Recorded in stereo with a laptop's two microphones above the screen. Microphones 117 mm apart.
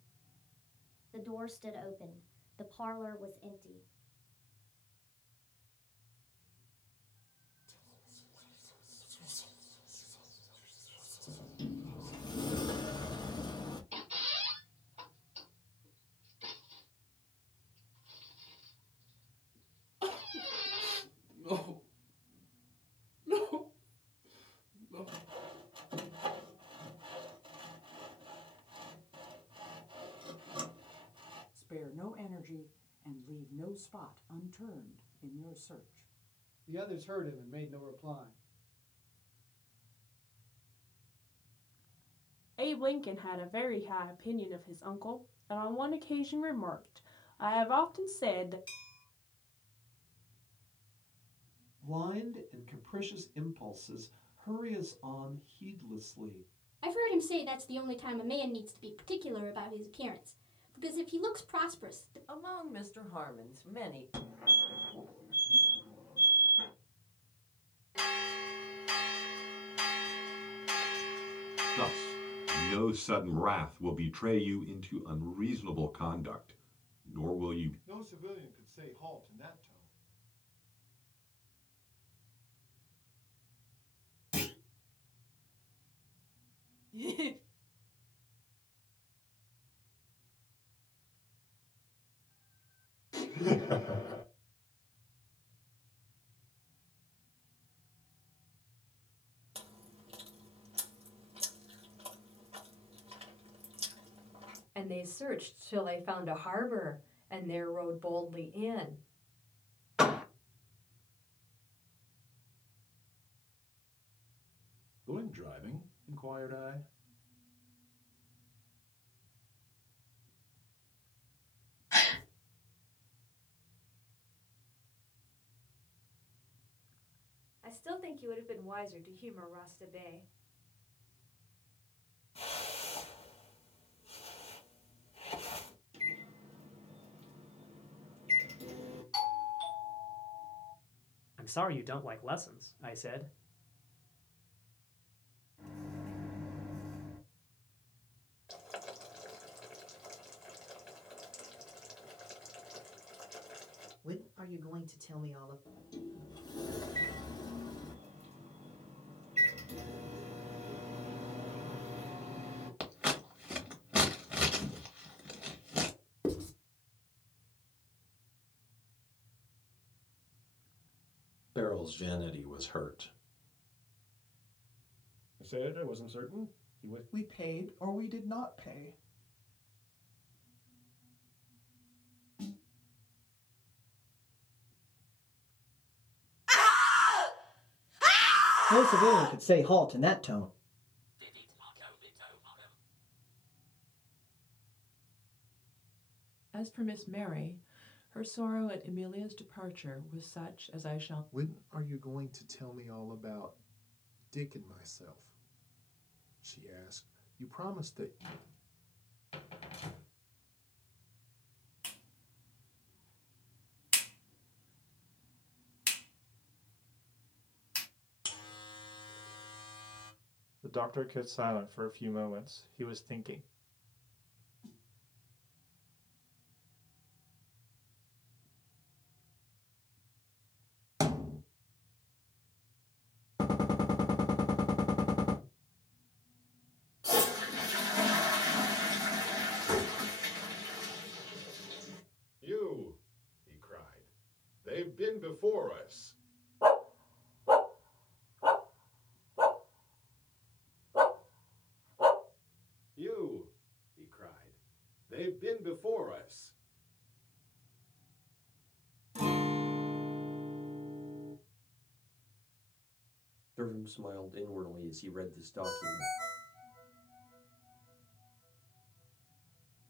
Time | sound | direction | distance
1.1 | a woman speaking | 5° right (ahead or behind) | 1.4 m
7.7 | whispering | 20° left (ahead or behind) | 0.7 m
11.3 | a sliding door | 40° left (ahead or behind) | 0.6 m
13.9 | a squeak | 70° right (ahead or behind) | 1.0 m
20.0 | crying | 55° right (ahead or behind) | 1.2 m
25.1 | sawing | 45° right (ahead or behind) | 0.6 m
31.6 | a woman speaking | 10° left (ahead or behind) | 1.2 m
36.7 | a man speaking | 35° right (ahead or behind) | 0.8 m
42.6 | a woman speaking | 35° left (ahead or behind) | 0.7 m
48.7 | a bell | 40° left (ahead or behind) | 0.7 m
51.8 | a man speaking | 70° right (ahead or behind) | 1.4 m
56.8 | a woman speaking | 45° right (ahead or behind) | 0.8 m
62.3 | a woman speaking | 20° left (ahead or behind) | 0.8 m
64.1 | a fire alarm | 20° right (ahead or behind) | 1.3 m
68.0 | a bell | 10° right (ahead or behind) | 1.3 m
71.8 | a man speaking | 10° right (ahead or behind) | 1.6 m
77.9 | a man speaking | 70° right (ahead or behind) | 1.3 m
84.3 | a clunk | 10° right (ahead or behind) | 1.6 m
86.9 | a giggle | 35° right (ahead or behind) | 0.5 m
93.1 | laughter | 30° left (ahead or behind) | 0.6 m
99.5 | chewing | 60° right (ahead or behind) | 0.9 m
104.8 | a woman speaking | 15° right (ahead or behind) | 0.9 m
110.0 | a door slam | 5° right (ahead or behind) | 0.7 m
115.1 | a man speaking | 70° right (ahead or behind) | 0.9 m
121.9 | a gasp | 25° left (ahead or behind) | 0.8 m
127.6 | a woman speaking | 20° right (ahead or behind) | 1.3 m
132.3 | a whoosh | 60° left (ahead or behind) | 0.8 m
135.9 | a microwave | 70° right (ahead or behind) | 0.7 m
139.1 | a doorbell | 35° left (ahead or behind) | 1.6 m
141.4 | a man speaking | 20° left (ahead or behind) | 0.5 m
145.6 | a microwave | 5° left (ahead or behind) | 1.2 m
148.5 | boiling | 5° right (ahead or behind) | 0.9 m
154.0 | a man speaking | 40° right (ahead or behind) | 0.8 m
155.7 | a sliding door | 35° left (ahead or behind) | 0.8 m
156.9 | a microwave | 80° right | 1.3 m
162.8 | scissors | 10° right (ahead or behind) | 1.5 m
166.2 | writing | 15° right (ahead or behind) | 0.9 m
171.6 | a man speaking | 45° left (ahead or behind) | 0.8 m
175.4 | a man speaking | 60° right (ahead or behind) | 0.7 m
177.1 | a woman speaking | 45° left (ahead or behind) | 1.3 m
182.4 | a snare drum | 10° left (ahead or behind) | 0.7 m
186.5 | a scream | 5° right (ahead or behind) | 0.6 m
188.7 | a man speaking | 60° left (ahead or behind) | 0.7 m
191.2 | whispering | 40° right (ahead or behind) | 0.6 m
196.5 | a woman speaking | 15° left (ahead or behind) | 0.7 m
201.3 | a man speaking | 25° right (ahead or behind) | 0.6 m
208.2 | a cupboard door | 60° left (ahead or behind) | 1.1 m
211.8 | a clap | 10° left (ahead or behind) | 0.9 m
218.2 | a buzzer | 40° left (ahead or behind) | 0.5 m
220.6 | a man speaking | 35° right (ahead or behind) | 0.6 m
224.6 | a snare drum | 5° right (ahead or behind) | 1.3 m
231.0 | a thud | 30° right (ahead or behind) | 0.6 m
233.4 | a gunshot | 35° left (ahead or behind) | 1.1 m
237.0 | a toilet flushing | 30° right (ahead or behind) | 0.7 m
242.4 | a man speaking | 10° right (ahead or behind) | 1.4 m
246.6 | a dog barking | 35° right (ahead or behind) | 0.8 m
253.0 | a man speaking | 15° right (ahead or behind) | 0.9 m
259.1 | a guitar | 85° right | 0.9 m
263.6 | a man speaking | 25° right (ahead or behind) | 0.7 m
265.6 | a ringtone | 5° right (ahead or behind) | 1.4 m